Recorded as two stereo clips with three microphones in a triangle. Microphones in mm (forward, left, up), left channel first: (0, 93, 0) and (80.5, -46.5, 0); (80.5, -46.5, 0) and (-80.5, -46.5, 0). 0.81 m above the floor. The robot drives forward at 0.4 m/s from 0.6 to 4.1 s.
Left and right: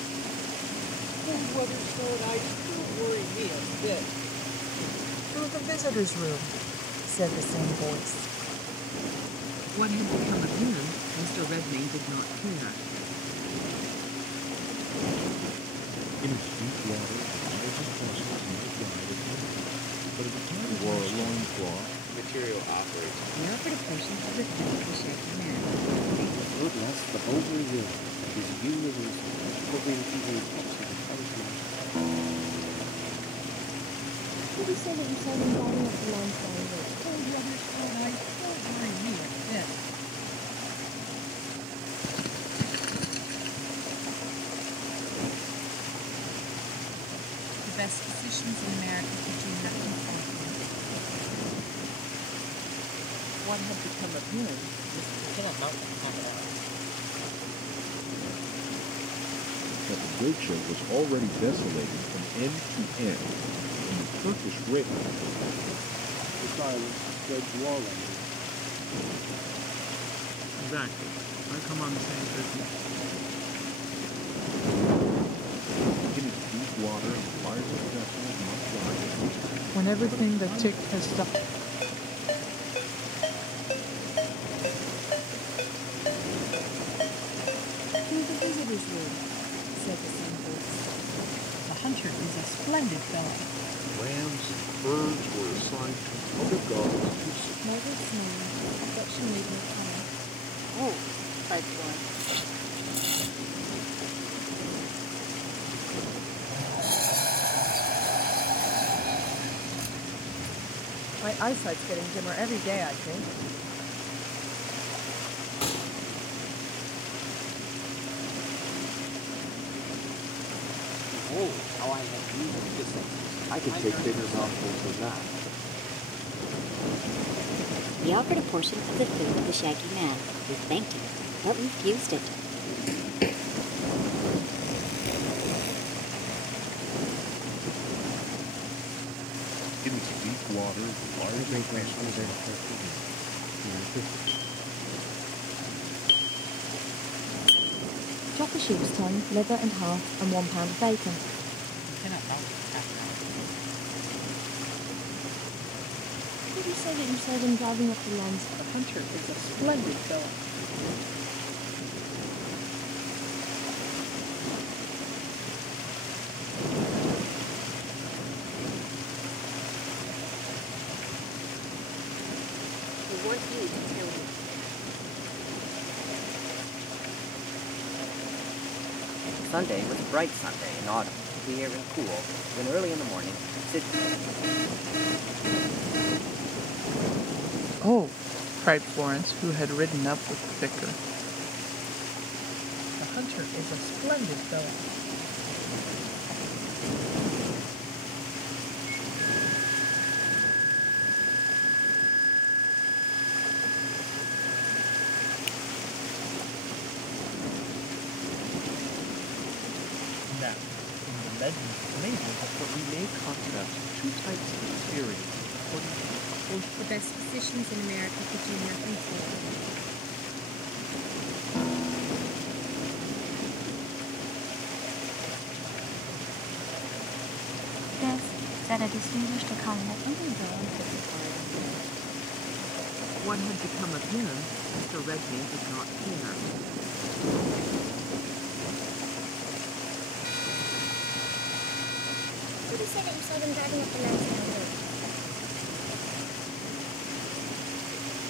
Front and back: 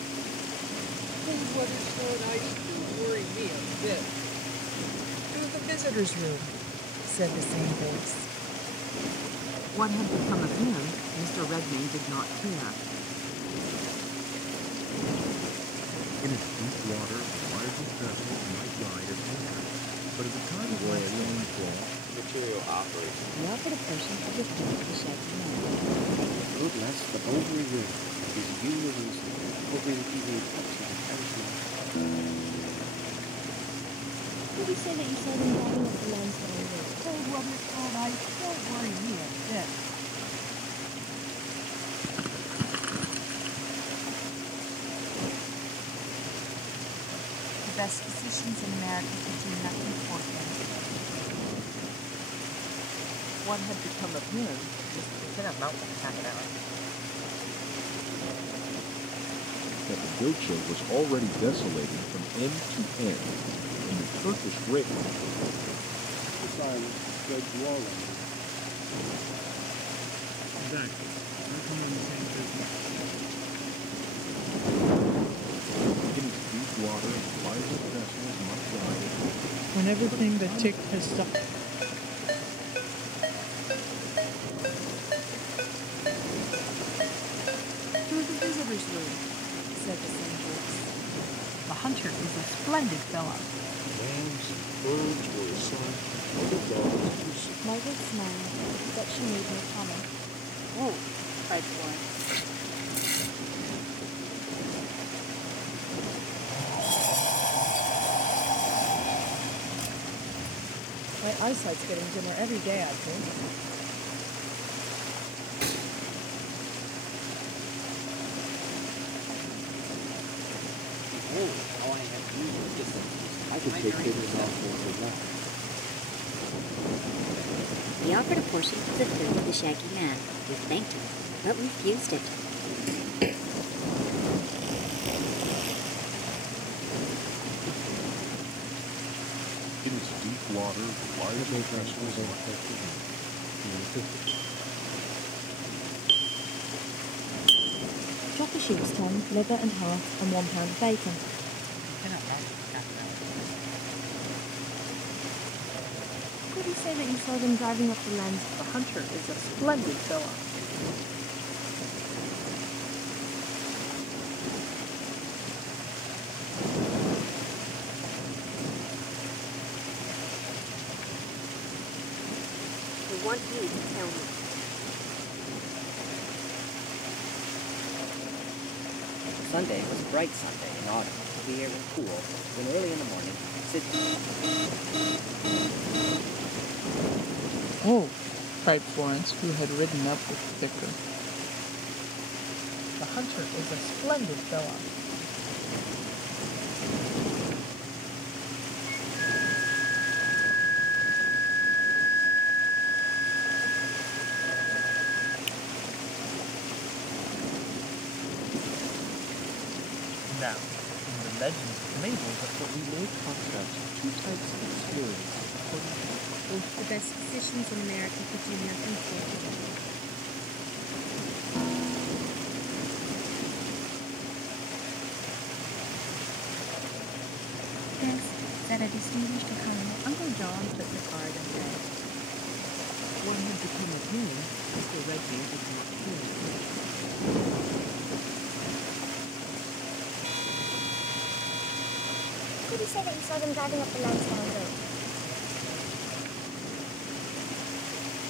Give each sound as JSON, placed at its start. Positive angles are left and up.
{"t": 1.3, "sound": "a woman speaking", "azimuth_deg": 155}
{"t": 5.3, "sound": "a woman speaking", "azimuth_deg": -170}
{"t": 9.8, "sound": "a woman speaking", "azimuth_deg": -70}
{"t": 16.2, "sound": "a man speaking", "azimuth_deg": -105}
{"t": 20.6, "sound": "a man speaking", "azimuth_deg": 180}
{"t": 22.0, "sound": "a man speaking", "azimuth_deg": 135}
{"t": 23.4, "sound": "a woman speaking", "azimuth_deg": 120}
{"t": 26.4, "sound": "a man speaking", "azimuth_deg": 155}
{"t": 31.9, "sound": "a guitar", "azimuth_deg": 0}
{"t": 34.5, "sound": "a woman speaking", "azimuth_deg": -130}
{"t": 37.0, "sound": "a woman speaking", "azimuth_deg": 105}
{"t": 42.0, "sound": "crumpling", "azimuth_deg": 100}
{"t": 47.7, "sound": "a woman speaking", "azimuth_deg": -70}
{"t": 53.4, "sound": "a woman speaking", "azimuth_deg": -60}
{"t": 55.2, "sound": "a man speaking", "azimuth_deg": 70}
{"t": 59.9, "sound": "a man speaking", "azimuth_deg": -50}
{"t": 66.4, "sound": "a man speaking", "azimuth_deg": -15}
{"t": 70.6, "sound": "a woman speaking", "azimuth_deg": -155}
{"t": 76.1, "sound": "a man speaking", "azimuth_deg": -125}
{"t": 79.7, "sound": "a woman speaking", "azimuth_deg": -175}
{"t": 81.3, "sound": "a ringtone", "azimuth_deg": 165}
{"t": 88.1, "sound": "a woman speaking", "azimuth_deg": 90}
{"t": 91.7, "sound": "a woman speaking", "azimuth_deg": 80}
{"t": 93.9, "sound": "a man speaking", "azimuth_deg": 40}
{"t": 97.6, "sound": "a woman speaking", "azimuth_deg": -55}
{"t": 100.7, "sound": "a woman speaking", "azimuth_deg": -120}
{"t": 102.1, "sound": "tearing paper", "azimuth_deg": -5}
{"t": 106.3, "sound": "a sliding door", "azimuth_deg": -40}
{"t": 111.2, "sound": "a woman speaking", "azimuth_deg": -160}
{"t": 115.6, "sound": "a gunshot", "azimuth_deg": 170}
{"t": 121.1, "sound": "a man speaking", "azimuth_deg": 180}
{"t": 123.5, "sound": "a man speaking", "azimuth_deg": -145}
{"t": 128.0, "sound": "a woman speaking", "azimuth_deg": -10}
{"t": 132.7, "sound": "a drawer", "azimuth_deg": 150}
{"t": 134.4, "sound": "a zipper", "azimuth_deg": 135}
{"t": 139.8, "sound": "a man speaking", "azimuth_deg": 130}
{"t": 141.4, "sound": "a man speaking", "azimuth_deg": -50}
{"t": 144.3, "sound": "a bell", "azimuth_deg": 125}
{"t": 148.3, "sound": "a woman speaking", "azimuth_deg": -10}
{"t": 151.9, "sound": "a man speaking", "azimuth_deg": 150}
{"t": 156.5, "sound": "a woman speaking", "azimuth_deg": -70}
{"t": 158.6, "sound": "a woman speaking", "azimuth_deg": -75}
{"t": 173.1, "sound": "a woman speaking", "azimuth_deg": -75}
{"t": 179.4, "sound": "a man speaking", "azimuth_deg": 20}
{"t": 183.9, "sound": "an alarm", "azimuth_deg": 135}
{"t": 187.8, "sound": "a woman speaking", "azimuth_deg": 15}
{"t": 193.0, "sound": "a woman speaking", "azimuth_deg": -65}
{"t": 198.9, "sound": "a flute", "azimuth_deg": 75}
{"t": 205.5, "sound": "a finger snap", "azimuth_deg": 140}
{"t": 210.3, "sound": "a man speaking", "azimuth_deg": -90}
{"t": 212.6, "sound": "a man speaking", "azimuth_deg": -160}
{"t": 216.8, "sound": "a woman speaking", "azimuth_deg": -35}
{"t": 221.6, "sound": "a guitar", "azimuth_deg": 60}
{"t": 228.0, "sound": "a woman speaking", "azimuth_deg": 25}
{"t": 230.1, "sound": "a woman speaking", "azimuth_deg": -85}
{"t": 233.2, "sound": "a woman speaking", "azimuth_deg": 40}
{"t": 240.2, "sound": "a trumpet", "azimuth_deg": 135}
{"t": 242.7, "sound": "a woman speaking", "azimuth_deg": -75}